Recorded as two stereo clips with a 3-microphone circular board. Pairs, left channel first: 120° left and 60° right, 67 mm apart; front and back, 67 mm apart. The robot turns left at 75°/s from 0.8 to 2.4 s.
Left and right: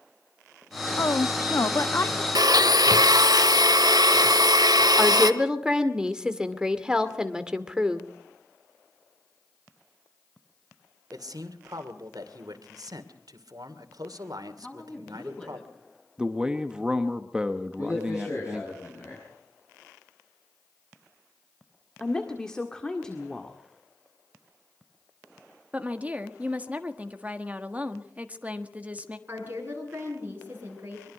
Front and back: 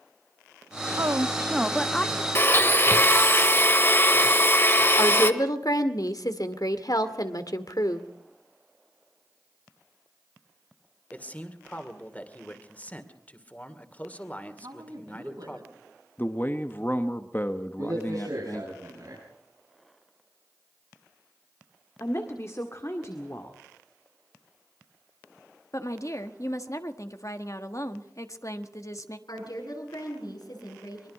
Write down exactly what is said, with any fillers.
Oh, no, but I... Our dear little grandniece is in great health and much improved. It seemed probable that he would consent to form a close alliance with the United Province. The wave roamer bowed, riding at anchor. I meant to be so kind to you all. But my dear, you must never think of riding out alone, exclaimed the dismayed. Our dear little grandniece is in great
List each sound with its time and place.
1.0 s a woman speaking: 150° left, 0.7 m; by 2.2 s 55° left, 0.7 m
2.4 s a blender: 50° right, 1.3 m; by 5.3 s 55° right, 1.3 m
5.0 s a woman speaking: 20° left, 1.9 m
11.1 s a man speaking: 65° right, 2.5 m
14.6 s a woman speaking: 170° right, 6.5 m
16.2 s a man speaking: 5° left, 1.1 m
17.8 s a man speaking: 155° left, 6.5 m
22.0 s a woman speaking: 40° left, 1.7 m
25.7 s a woman speaking: straight ahead, 1.5 m
29.3 s a woman speaking: straight ahead, 8 m